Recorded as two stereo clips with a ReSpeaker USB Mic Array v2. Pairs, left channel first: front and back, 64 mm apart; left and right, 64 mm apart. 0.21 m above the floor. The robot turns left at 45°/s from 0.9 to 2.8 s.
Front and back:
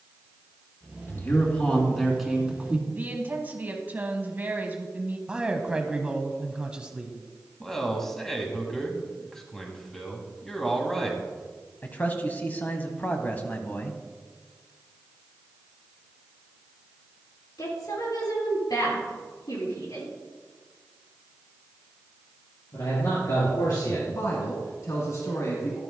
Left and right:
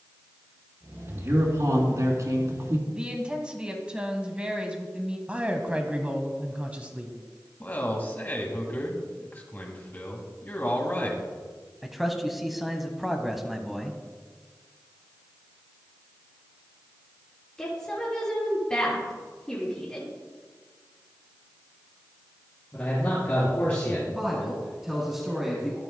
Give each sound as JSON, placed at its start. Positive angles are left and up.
{"t": 1.1, "sound": "a man speaking", "azimuth_deg": -40, "distance_m": 2.5}
{"t": 2.9, "sound": "a woman speaking", "azimuth_deg": -150, "distance_m": 1.3}
{"t": 5.3, "sound": "a man speaking", "azimuth_deg": -130, "distance_m": 1.1}
{"t": 7.6, "sound": "a man speaking", "azimuth_deg": 80, "distance_m": 1.6}
{"t": 11.8, "sound": "a man speaking", "azimuth_deg": -5, "distance_m": 1.0}
{"t": 17.6, "sound": "a woman speaking", "azimuth_deg": 10, "distance_m": 3.5}
{"t": 22.7, "sound": "a man speaking", "azimuth_deg": 25, "distance_m": 3.5}
{"t": 24.1, "sound": "a woman speaking", "azimuth_deg": -5, "distance_m": 1.9}